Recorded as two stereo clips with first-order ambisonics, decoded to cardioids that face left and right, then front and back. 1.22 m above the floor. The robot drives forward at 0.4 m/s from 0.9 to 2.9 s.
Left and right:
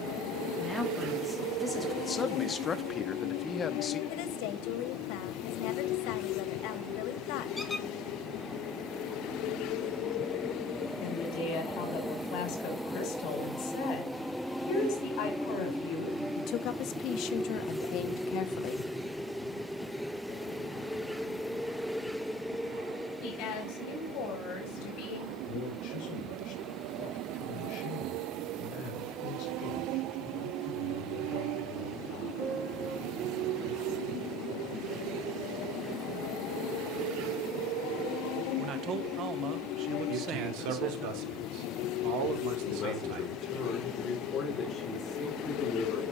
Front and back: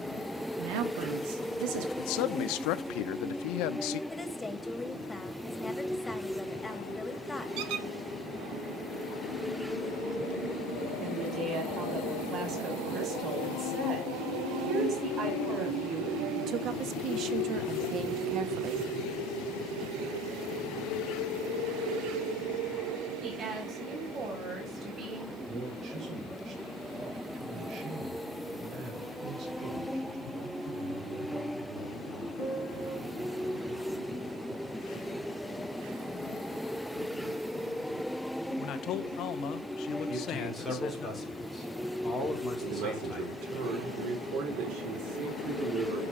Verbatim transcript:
Now, friends, this is... It suddenly struck Peter that if he hadn't seen... To this day, Julia Cloud has never decided whether Ellen really thought. And Medea held up a flask of crystal and said, "Here is the ichor of youth." He took up his pea shooter and aimed carefully. The antique horrors to be... When I told Alma, she looked sad. Several specimens, all of much the same type. Reported that she was seen to deliver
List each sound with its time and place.
0.6 s a woman speaking: straight behind, 2.5 m
2.0 s a man speaking: 15° left, 1.2 m; by 4.0 s 25° left, 0.8 m
4.1 s a woman speaking: 85° left, 1.6 m
7.6 s a squeak: 175° left, 1.1 m
11.0 s a woman speaking: 120° left, 6 m
16.4 s a woman speaking: 130° left, 1.4 m
23.2 s a woman speaking: 125° left, 6 m
25.4 s a man speaking: 120° left, 4.5 m
32.4 s a piano: 80° right, 3.5 m
38.6 s a man speaking: 45° right, 1.0 m
40.1 s a man speaking: 90° right, 3 m
42.6 s a man speaking: 155° left, 4.5 m